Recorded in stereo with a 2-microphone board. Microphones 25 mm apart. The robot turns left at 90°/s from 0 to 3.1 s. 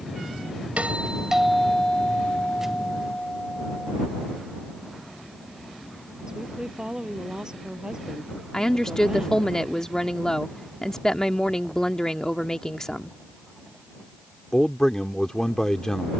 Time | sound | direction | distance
0.8 | a doorbell | 110° right | ?
6.3 | a woman speaking | 25° right (ahead or behind) | ?
8.5 | a woman speaking | 20° left (ahead or behind) | ?
14.5 | a man speaking | 20° left (ahead or behind) | ?